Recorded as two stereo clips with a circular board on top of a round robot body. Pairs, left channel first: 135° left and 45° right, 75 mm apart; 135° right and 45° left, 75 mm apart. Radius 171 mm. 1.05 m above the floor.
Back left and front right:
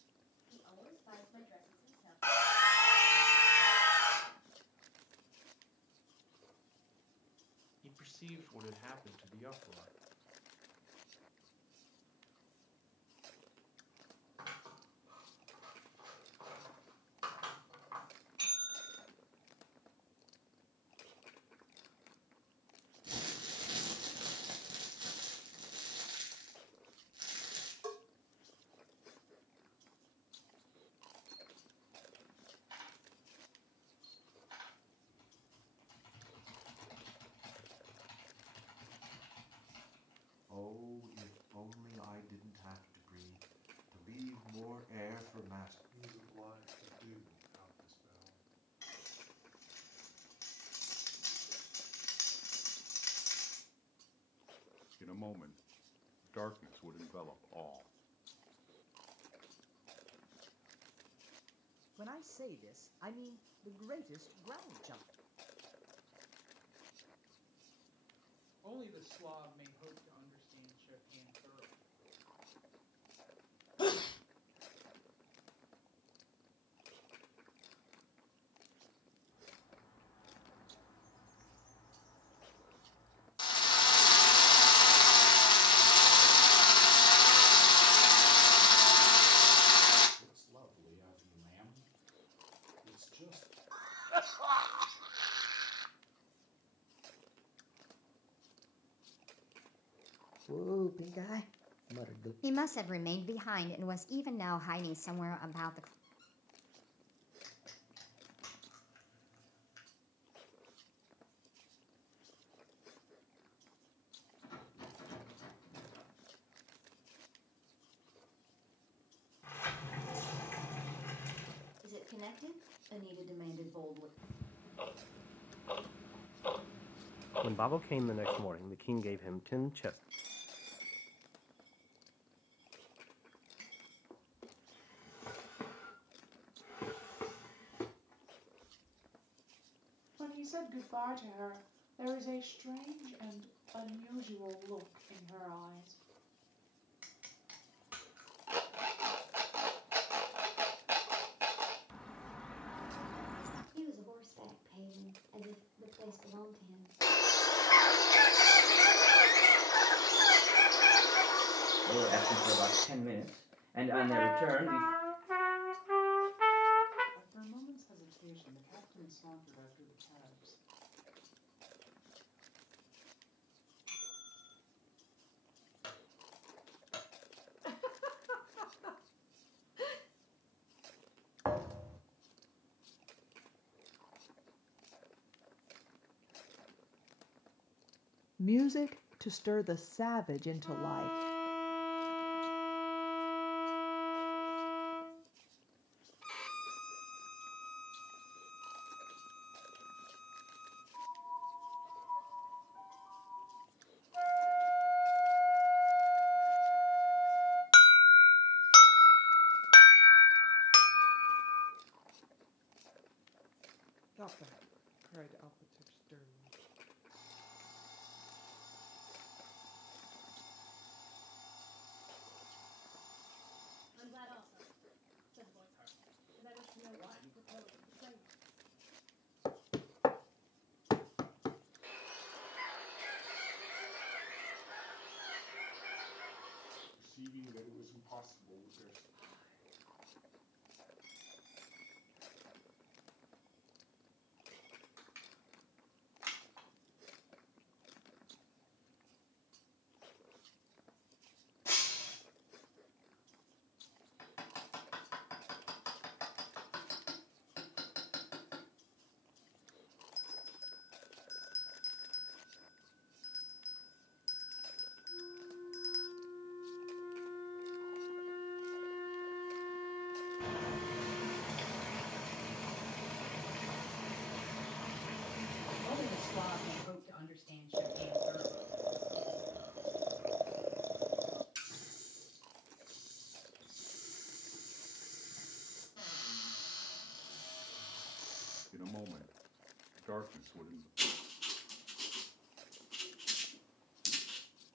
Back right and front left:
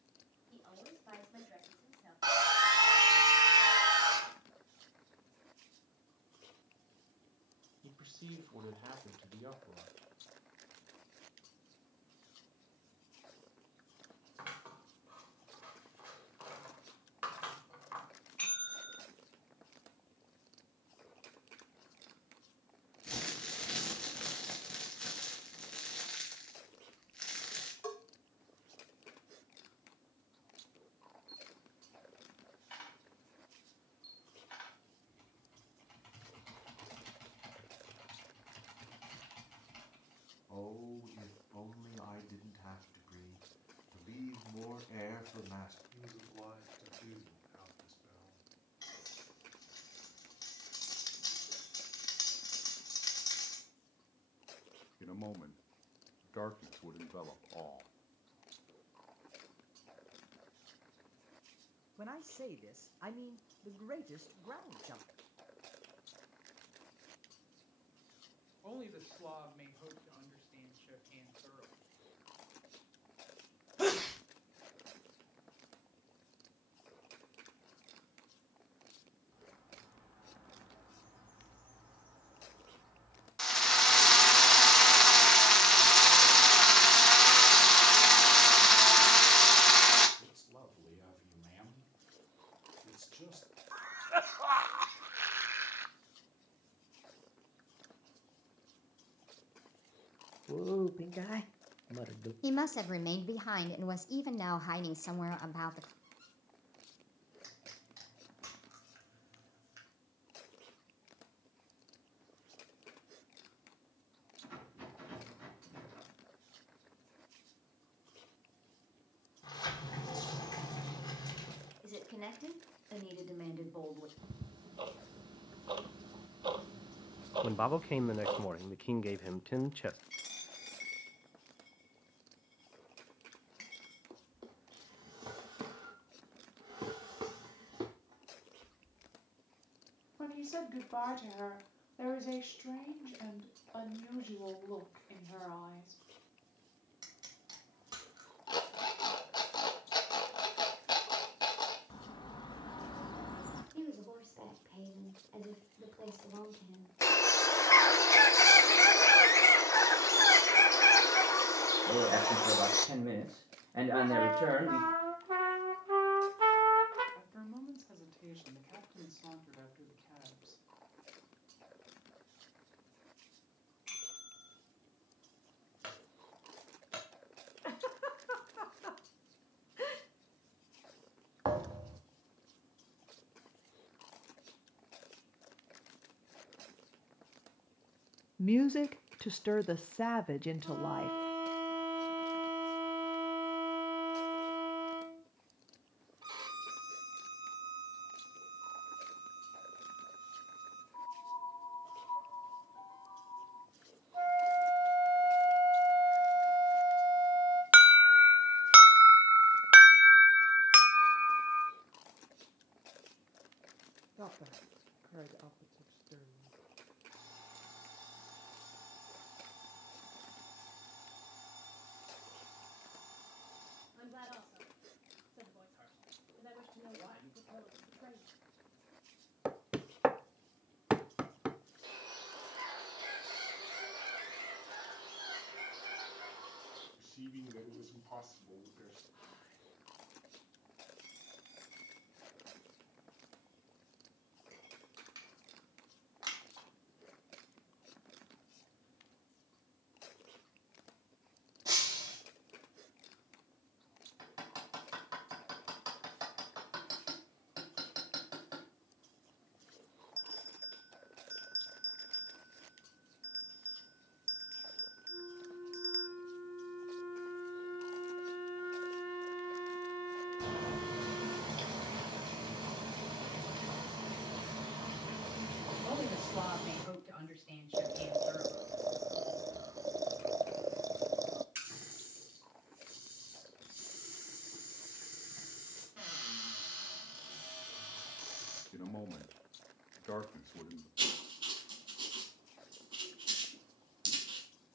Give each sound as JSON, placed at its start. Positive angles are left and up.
{"t": 0.5, "sound": "a woman speaking", "azimuth_deg": 130, "distance_m": 5.5}
{"t": 2.2, "sound": "a scream", "azimuth_deg": 75, "distance_m": 2.5}
{"t": 7.8, "sound": "a man speaking", "azimuth_deg": 45, "distance_m": 1.4}
{"t": 14.4, "sound": "scissors", "azimuth_deg": -25, "distance_m": 4.0}
{"t": 18.4, "sound": "a bell", "azimuth_deg": -65, "distance_m": 2.5}
{"t": 23.0, "sound": "crumpling", "azimuth_deg": -55, "distance_m": 1.9}
{"t": 27.8, "sound": "a bell", "azimuth_deg": -65, "distance_m": 4.0}
{"t": 31.3, "sound": "a camera shutter", "azimuth_deg": -65, "distance_m": 3.5}
{"t": 35.1, "sound": "typing on a keyboard", "azimuth_deg": 125, "distance_m": 6.5}
{"t": 40.5, "sound": "a man speaking", "azimuth_deg": -90, "distance_m": 3.0}
{"t": 45.9, "sound": "a man speaking", "azimuth_deg": -50, "distance_m": 3.5}
{"t": 48.8, "sound": "cutlery clinking", "azimuth_deg": -175, "distance_m": 1.4}
{"t": 55.0, "sound": "a man speaking", "azimuth_deg": -165, "distance_m": 1.2}
{"t": 62.0, "sound": "a man speaking", "azimuth_deg": -5, "distance_m": 0.8}
{"t": 68.6, "sound": "a woman speaking", "azimuth_deg": -25, "distance_m": 2.5}
{"t": 73.8, "sound": "a sneeze", "azimuth_deg": 135, "distance_m": 0.6}
{"t": 79.3, "sound": "a bird", "azimuth_deg": 115, "distance_m": 4.0}
{"t": 83.4, "sound": "a drill", "azimuth_deg": 140, "distance_m": 1.2}
{"t": 90.2, "sound": "a man speaking", "azimuth_deg": -50, "distance_m": 3.5}
{"t": 93.7, "sound": "a cough", "azimuth_deg": -15, "distance_m": 0.6}
{"t": 100.5, "sound": "a man speaking", "azimuth_deg": 165, "distance_m": 1.2}
{"t": 102.4, "sound": "a woman speaking", "azimuth_deg": -175, "distance_m": 0.6}
{"t": 106.0, "sound": "a squeak", "azimuth_deg": 100, "distance_m": 8.0}
{"t": 107.4, "sound": "a pop", "azimuth_deg": 95, "distance_m": 2.5}
{"t": 114.4, "sound": "a rattle", "azimuth_deg": 110, "distance_m": 6.5}
{"t": 119.4, "sound": "a sliding door", "azimuth_deg": -165, "distance_m": 1.3}
{"t": 121.8, "sound": "a woman speaking", "azimuth_deg": -30, "distance_m": 3.0}
{"t": 124.2, "sound": "ticking", "azimuth_deg": 65, "distance_m": 0.6}
{"t": 127.4, "sound": "a man speaking", "azimuth_deg": 165, "distance_m": 0.5}
{"t": 130.1, "sound": "a dropped coin", "azimuth_deg": -50, "distance_m": 3.0}
{"t": 134.1, "sound": "a drawer", "azimuth_deg": 75, "distance_m": 0.8}
{"t": 140.2, "sound": "a woman speaking", "azimuth_deg": -75, "distance_m": 3.0}
{"t": 147.0, "sound": "a pop", "azimuth_deg": 25, "distance_m": 2.5}
{"t": 148.5, "sound": "an alarm clock", "azimuth_deg": -105, "distance_m": 0.6}
{"t": 151.9, "sound": "a bird", "azimuth_deg": -145, "distance_m": 1.1}
{"t": 153.7, "sound": "a woman speaking", "azimuth_deg": -20, "distance_m": 4.0}
{"t": 157.0, "sound": "a bird", "azimuth_deg": 175, "distance_m": 0.7}
{"t": 161.9, "sound": "a man speaking", "azimuth_deg": 0, "distance_m": 2.5}
{"t": 163.9, "sound": "a trumpet", "azimuth_deg": 35, "distance_m": 2.0}
{"t": 167.2, "sound": "a woman speaking", "azimuth_deg": 125, "distance_m": 3.0}
{"t": 173.9, "sound": "a bell", "azimuth_deg": -40, "distance_m": 3.5}
{"t": 175.8, "sound": "a clunk", "azimuth_deg": 120, "distance_m": 3.0}
{"t": 177.6, "sound": "a giggle", "azimuth_deg": 160, "distance_m": 0.9}
{"t": 181.4, "sound": "a thud", "azimuth_deg": 10, "distance_m": 0.7}
{"t": 188.4, "sound": "a woman speaking", "azimuth_deg": 155, "distance_m": 0.6}
{"t": 190.6, "sound": "a violin", "azimuth_deg": 55, "distance_m": 1.0}
{"t": 196.2, "sound": "a violin", "azimuth_deg": 55, "distance_m": 0.9}
{"t": 200.9, "sound": "a piano", "azimuth_deg": -135, "distance_m": 1.2}
{"t": 204.1, "sound": "a flute", "azimuth_deg": 30, "distance_m": 3.0}
{"t": 207.7, "sound": "an alarm", "azimuth_deg": 115, "distance_m": 1.2}
{"t": 214.2, "sound": "a woman speaking", "azimuth_deg": 45, "distance_m": 1.0}
{"t": 217.1, "sound": "an alarm clock", "azimuth_deg": 100, "distance_m": 8.0}
{"t": 223.9, "sound": "a woman speaking", "azimuth_deg": -15, "distance_m": 3.0}
{"t": 229.4, "sound": "knocking", "azimuth_deg": 120, "distance_m": 0.6}
{"t": 231.8, "sound": "a bird", "azimuth_deg": 20, "distance_m": 1.8}
{"t": 237.0, "sound": "a man speaking", "azimuth_deg": 125, "distance_m": 7.5}
{"t": 239.1, "sound": "whispering", "azimuth_deg": -60, "distance_m": 3.0}
{"t": 241.0, "sound": "a dropped coin", "azimuth_deg": 95, "distance_m": 3.0}
{"t": 245.0, "sound": "crushing", "azimuth_deg": 10, "distance_m": 2.5}
{"t": 251.7, "sound": "breaking glass", "azimuth_deg": 80, "distance_m": 0.6}
{"t": 254.2, "sound": "hammering", "azimuth_deg": 80, "distance_m": 4.0}
{"t": 260.2, "sound": "a bell", "azimuth_deg": 90, "distance_m": 0.7}
{"t": 265.1, "sound": "a flute", "azimuth_deg": -65, "distance_m": 4.5}
{"t": 270.4, "sound": "boiling", "azimuth_deg": 55, "distance_m": 3.0}
{"t": 275.8, "sound": "a woman speaking", "azimuth_deg": 120, "distance_m": 6.5}
{"t": 277.7, "sound": "boiling", "azimuth_deg": 10, "distance_m": 0.6}
{"t": 281.6, "sound": "a running tap", "azimuth_deg": -20, "distance_m": 4.0}
{"t": 286.0, "sound": "a cupboard door", "azimuth_deg": 120, "distance_m": 5.0}
{"t": 288.7, "sound": "a man speaking", "azimuth_deg": -90, "distance_m": 1.6}
{"t": 291.0, "sound": "writing", "azimuth_deg": 45, "distance_m": 0.8}